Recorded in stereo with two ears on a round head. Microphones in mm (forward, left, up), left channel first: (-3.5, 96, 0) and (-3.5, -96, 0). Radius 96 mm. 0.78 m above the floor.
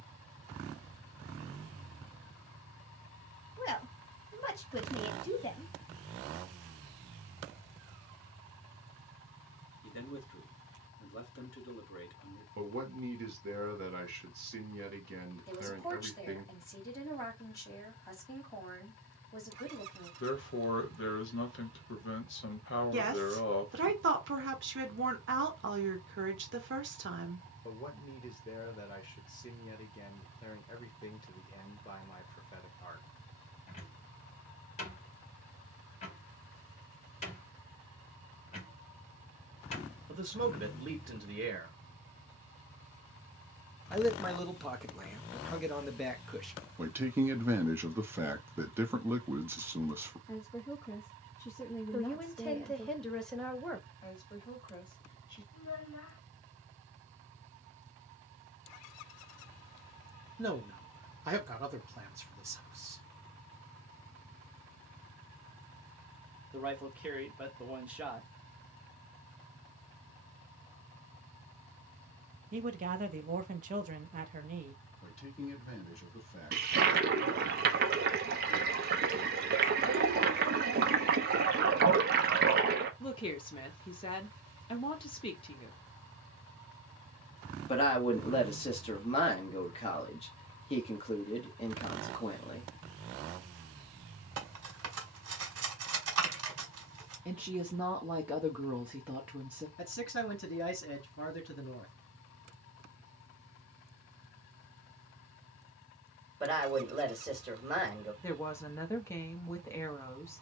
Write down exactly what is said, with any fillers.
Well, much good may it do them. He then withdrew, and left them to deliberate on their... But what need is there that I should sin yet again, declaring everything... There was a porch there, and seated in a rocking chair, husking corn, was a good-looking... Therefore, there is nothing to prevent some power yes, thereof. But I thought perhaps you had worn out all your courage the first time. But what need is there that I should sin yet again, declaring everything to the end by my prophetic art? But the smoke of it leaped into the air. I lit my little pocket lamp and hung it on the back cushion. By taking advantage of the fact that different liquids assume us... As for Hillcrest, she certainly will not stay. You intend to hinder us in our work. As for Hillcrest, she... No, no. I have got other plans for this house. The rifle carried but the one shot. He would gather the orphan children at her need. By taking advantage of the fact... Look here, Smith, he said. I want to speak to you. But I wouldn't let a sister of mine go to college, he concluded inconsequently. And she is not like other girls, he thought to himself. At six I went to the ice edge farther to the north. But I wouldn't let a sister of mine go. There was another game with arrows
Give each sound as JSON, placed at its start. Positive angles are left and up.
{"t": 3.6, "sound": "a woman speaking", "side_deg": 15, "distance_m": 1.0}
{"t": 9.8, "sound": "a man speaking", "side_deg": 55, "distance_m": 1.2}
{"t": 12.6, "sound": "a man speaking", "side_deg": -50, "distance_m": 1.4}
{"t": 15.5, "sound": "a woman speaking", "side_deg": 15, "distance_m": 1.8}
{"t": 20.2, "sound": "a man speaking", "side_deg": 60, "distance_m": 1.0}
{"t": 22.9, "sound": "a woman speaking", "side_deg": -60, "distance_m": 1.1}
{"t": 27.6, "sound": "a man speaking", "side_deg": 25, "distance_m": 1.0}
{"t": 33.7, "sound": "a cupboard door", "side_deg": 30, "distance_m": 1.5}
{"t": 40.1, "sound": "a man speaking", "side_deg": -35, "distance_m": 1.1}
{"t": 43.9, "sound": "a man speaking", "side_deg": 0, "distance_m": 0.5}
{"t": 46.8, "sound": "a man speaking", "side_deg": -10, "distance_m": 0.6}
{"t": 50.3, "sound": "a woman speaking", "side_deg": 15, "distance_m": 0.7}
{"t": 51.9, "sound": "a woman speaking", "side_deg": 5, "distance_m": 0.8}
{"t": 54.0, "sound": "a woman speaking", "side_deg": 20, "distance_m": 1.7}
{"t": 55.5, "sound": "a child speaking", "side_deg": 75, "distance_m": 1.0}
{"t": 60.4, "sound": "a man speaking", "side_deg": -15, "distance_m": 0.9}
{"t": 66.5, "sound": "a man speaking", "side_deg": -5, "distance_m": 0.9}
{"t": 72.5, "sound": "a man speaking", "side_deg": -40, "distance_m": 0.5}
{"t": 75.0, "sound": "a man speaking", "side_deg": 25, "distance_m": 1.5}
{"t": 76.5, "sound": "a toilet flushing", "side_deg": -45, "distance_m": 0.6}
{"t": 83.0, "sound": "a woman speaking", "side_deg": 25, "distance_m": 0.8}
{"t": 87.7, "sound": "a woman speaking", "side_deg": 30, "distance_m": 0.9}
{"t": 94.4, "sound": "cutlery clinking", "side_deg": -85, "distance_m": 1.3}
{"t": 97.2, "sound": "a woman speaking", "side_deg": -10, "distance_m": 0.8}
{"t": 99.8, "sound": "a man speaking", "side_deg": 60, "distance_m": 1.7}
{"t": 106.4, "sound": "a woman speaking", "side_deg": -15, "distance_m": 1.3}
{"t": 108.2, "sound": "a woman speaking", "side_deg": 15, "distance_m": 0.6}